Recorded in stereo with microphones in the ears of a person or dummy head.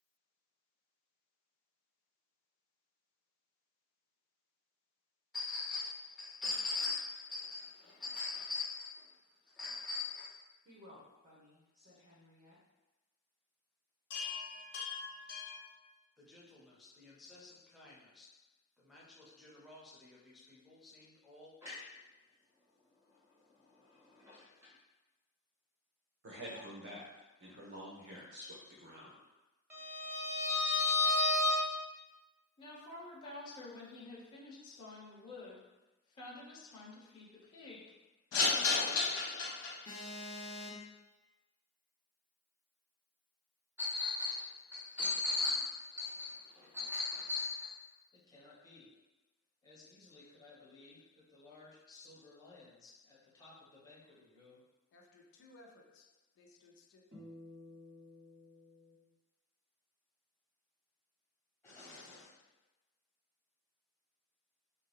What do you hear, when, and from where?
5.3 s a clink: centre (ahead or behind), 1.0 m
10.7 s a woman speaking: 45° right (ahead or behind), 0.7 m
14.1 s a chime: 50° left (ahead or behind), 0.9 m
16.2 s a man speaking: centre (ahead or behind), 0.6 m
21.6 s a clunk: 15° right (ahead or behind), 1.2 m
26.2 s a man speaking: 60° right (ahead or behind), 0.7 m
29.7 s a violin: 10° right (ahead or behind), 0.6 m
32.6 s a woman speaking: 25° left (ahead or behind), 0.9 m
38.3 s a rattle: 80° left, 0.9 m
39.9 s an alarm: 15° left (ahead or behind), 0.8 m
43.8 s a clink: 10° right (ahead or behind), 1.0 m
48.1 s a man speaking: 20° left (ahead or behind), 1.0 m
54.9 s a woman speaking: 65° left (ahead or behind), 0.6 m
57.1 s a guitar: 55° right (ahead or behind), 1.5 m
61.6 s an explosion: 15° left (ahead or behind), 0.8 m